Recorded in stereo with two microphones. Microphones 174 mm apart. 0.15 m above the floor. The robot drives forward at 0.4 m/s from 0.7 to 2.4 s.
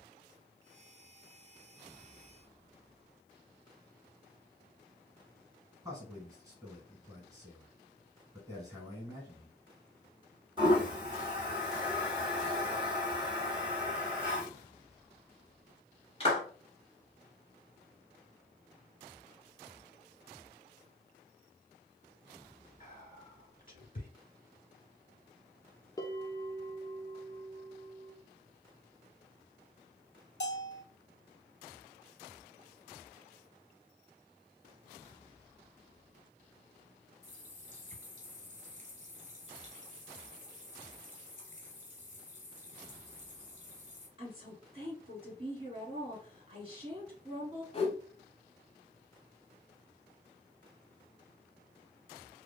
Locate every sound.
5.8 s a man speaking: 20° right (ahead or behind), 1.3 m
10.6 s a toilet flushing: 30° right (ahead or behind), 1.3 m
16.2 s a clap: 30° left (ahead or behind), 1.4 m
22.8 s whispering: 30° left (ahead or behind), 1.6 m
26.0 s a bell: 20° left (ahead or behind), 0.5 m
30.4 s a bell: 75° left (ahead or behind), 0.5 m
37.2 s a running tap: 40° right (ahead or behind), 1.8 m
44.2 s a woman speaking: 35° right (ahead or behind), 1.5 m
47.7 s a whoosh: 35° left (ahead or behind), 0.5 m